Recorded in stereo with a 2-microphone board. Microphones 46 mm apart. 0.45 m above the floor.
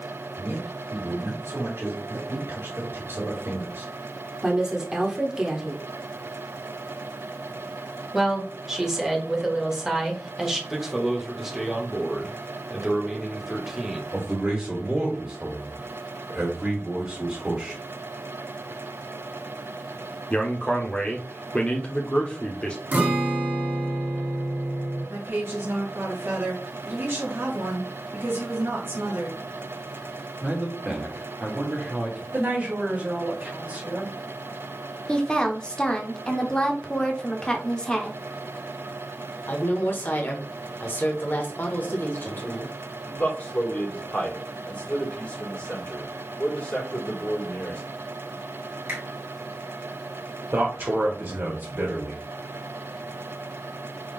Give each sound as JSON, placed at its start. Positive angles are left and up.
{"t": 0.4, "sound": "a man speaking", "side_deg": -70, "distance_m": 3.0}
{"t": 4.4, "sound": "a woman speaking", "side_deg": -15, "distance_m": 1.0}
{"t": 8.1, "sound": "a woman speaking", "side_deg": -10, "distance_m": 1.2}
{"t": 10.7, "sound": "a man speaking", "side_deg": -5, "distance_m": 1.1}
{"t": 14.1, "sound": "a man speaking", "side_deg": -25, "distance_m": 1.7}
{"t": 20.3, "sound": "a man speaking", "side_deg": 25, "distance_m": 0.8}
{"t": 22.9, "sound": "a guitar", "side_deg": -40, "distance_m": 1.8}
{"t": 25.1, "sound": "a woman speaking", "side_deg": -65, "distance_m": 1.8}
{"t": 30.4, "sound": "a man speaking", "side_deg": -25, "distance_m": 1.4}
{"t": 32.3, "sound": "a woman speaking", "side_deg": -40, "distance_m": 2.5}
{"t": 35.1, "sound": "a woman speaking", "side_deg": 20, "distance_m": 0.7}
{"t": 39.5, "sound": "a woman speaking", "side_deg": 45, "distance_m": 1.0}
{"t": 43.0, "sound": "a man speaking", "side_deg": 35, "distance_m": 2.0}
{"t": 48.9, "sound": "a finger snap", "side_deg": -50, "distance_m": 2.5}
{"t": 50.5, "sound": "a man speaking", "side_deg": -55, "distance_m": 1.2}